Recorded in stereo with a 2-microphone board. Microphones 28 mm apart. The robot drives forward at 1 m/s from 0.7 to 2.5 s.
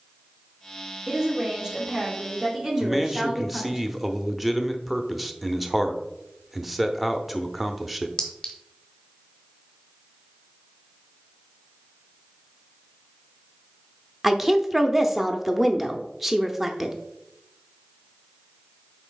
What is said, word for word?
A man should conceive of a legitimate purpose in his heart and set out to accomplish it. I can't throw this out of the window, she reflected.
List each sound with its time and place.
1.1 s a woman speaking: 30° right (ahead or behind), 1.2 m; by 3.8 s 20° right (ahead or behind), 1.7 m
2.8 s a man speaking: 5° right (ahead or behind), 0.7 m
8.2 s a clink: 20° left (ahead or behind), 1.3 m
14.2 s a woman speaking: 10° right (ahead or behind), 0.7 m